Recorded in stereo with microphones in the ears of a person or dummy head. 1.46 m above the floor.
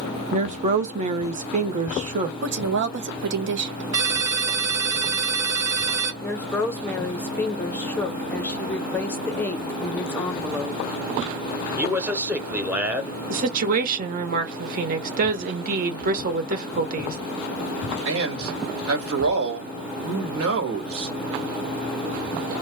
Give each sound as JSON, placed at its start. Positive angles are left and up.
{"t": 0.3, "sound": "a woman speaking", "side_deg": -40, "distance_m": 0.9}
{"t": 2.4, "sound": "a woman speaking", "side_deg": -60, "distance_m": 0.7}
{"t": 3.9, "sound": "a ringtone", "side_deg": -30, "distance_m": 1.7}
{"t": 6.2, "sound": "a woman speaking", "side_deg": 10, "distance_m": 0.9}
{"t": 11.8, "sound": "a man speaking", "side_deg": -10, "distance_m": 0.9}
{"t": 13.3, "sound": "a woman speaking", "side_deg": -50, "distance_m": 1.0}
{"t": 18.1, "sound": "a man speaking", "side_deg": -75, "distance_m": 1.3}